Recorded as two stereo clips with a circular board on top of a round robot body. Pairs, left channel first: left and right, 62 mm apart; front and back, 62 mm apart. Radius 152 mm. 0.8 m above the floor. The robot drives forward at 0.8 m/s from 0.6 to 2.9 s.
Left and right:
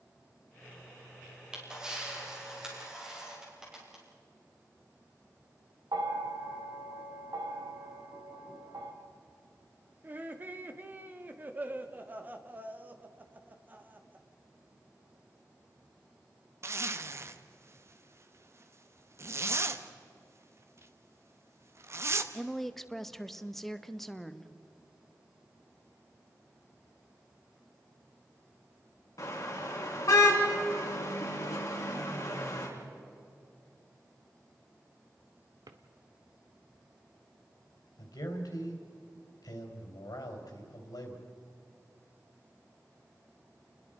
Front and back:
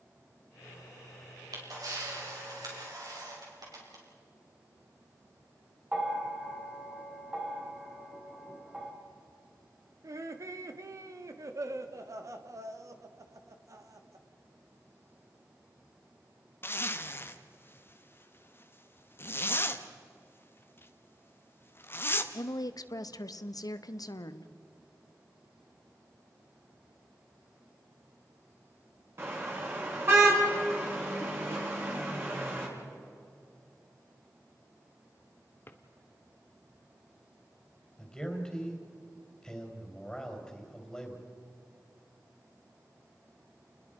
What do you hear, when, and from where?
1.5 s a camera shutter: 165° right, 5.5 m; by 4.0 s 170° right, 6.5 m
5.9 s a bell: 105° right, 3 m
10.0 s laughter: 150° right, 1.8 m
16.6 s a zipper: 50° right, 1.4 m
22.3 s a woman speaking: 5° left, 1.1 m
29.2 s a car horn: 125° left, 5 m
35.7 s a drawer: 60° right, 0.8 m
38.0 s a man speaking: 85° left, 3 m